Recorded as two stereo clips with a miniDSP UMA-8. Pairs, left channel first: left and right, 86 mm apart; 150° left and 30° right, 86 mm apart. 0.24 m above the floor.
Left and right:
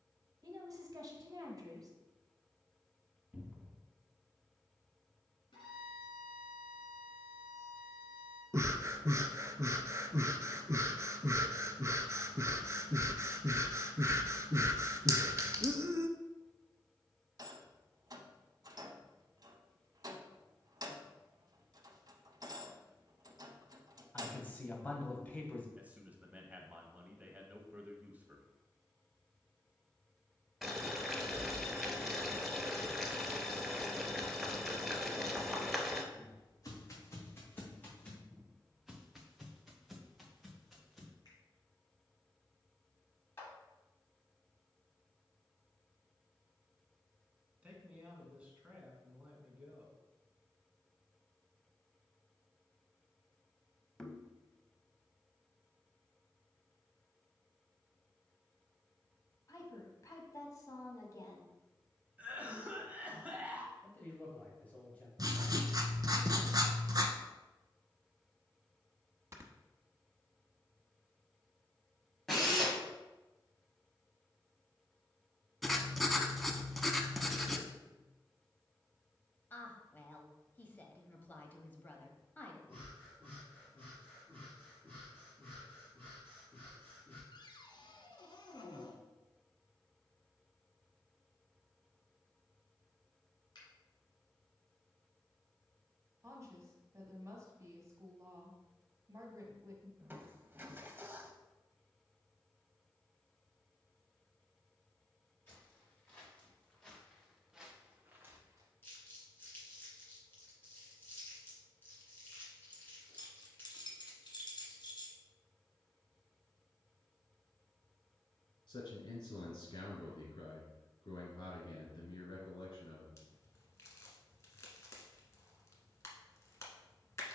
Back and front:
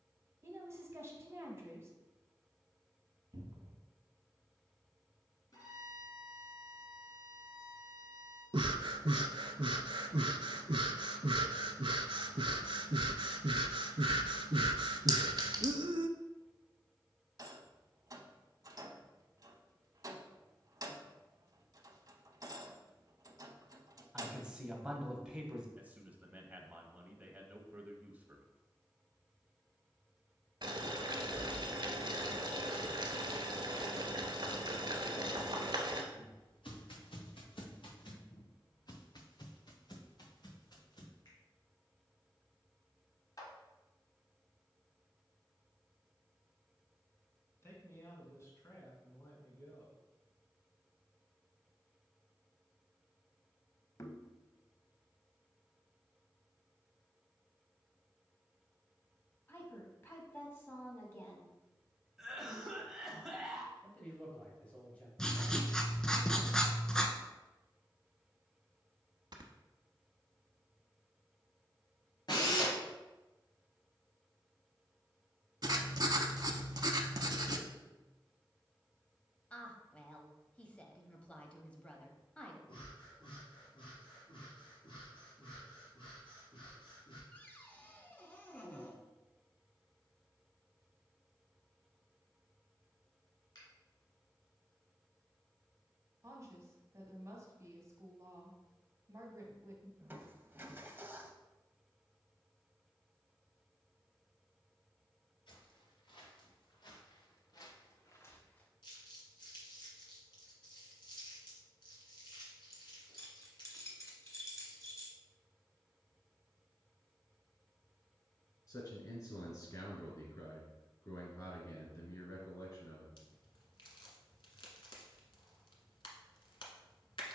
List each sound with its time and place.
0.4 s a woman speaking: 75° right, 1.5 m
3.3 s a cupboard door: 15° right, 1.0 m
5.5 s a violin: 110° left, 3 m
8.5 s breathing: 35° right, 0.5 m
15.1 s a clink: 50° right, 1.2 m
17.4 s a rattle: 65° right, 0.7 m
24.1 s a man speaking: 40° left, 1.1 m
25.8 s a man speaking: 65° right, 0.9 m
30.6 s boiling: straight ahead, 0.9 m
36.1 s footsteps: 125° left, 2 m; by 38.2 s 165° left, 3 m
38.3 s footsteps: 175° right, 0.8 m; by 41.1 s straight behind, 2 m
41.2 s a finger snap: 130° left, 3 m
43.4 s a clap: 140° left, 1.5 m
47.6 s a man speaking: 160° right, 2 m
54.0 s knocking: 170° left, 0.7 m
59.5 s a woman speaking: 105° left, 1.4 m
62.2 s a cough: 105° right, 1.1 m
63.8 s a man speaking: 110° left, 1.5 m
65.2 s writing: 130° right, 0.8 m
69.3 s snoring: 45° right, 0.9 m
72.3 s a drill: 175° left, 3 m
75.6 s writing: straight ahead, 0.6 m
79.5 s a woman speaking: 105° left, 1.0 m
82.7 s breathing: 160° left, 3 m
87.3 s a cupboard door: 80° left, 0.9 m
93.5 s a finger snap: 120° left, 3 m
96.2 s a woman speaking: 65° right, 1.5 m
100.0 s crushing: 60° right, 0.7 m
105.5 s footsteps: 160° left, 3 m; by 108.7 s 135° right, 1.3 m
108.8 s crumpling: 155° left, 2.5 m
112.7 s keys jangling: 105° left, 1.5 m
118.7 s a man speaking: 105° left, 2.5 m
123.2 s a crack: 145° left, 1.3 m